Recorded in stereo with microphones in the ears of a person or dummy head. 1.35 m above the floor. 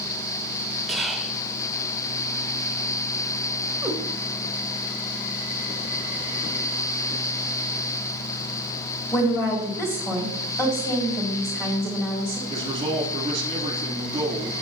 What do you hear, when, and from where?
0.9 s whispering: centre (ahead or behind), 0.5 m
3.8 s a cat meowing: 5° right (ahead or behind), 1.0 m
9.1 s a woman speaking: 15° left (ahead or behind), 2.5 m
12.5 s a man speaking: 25° right (ahead or behind), 3 m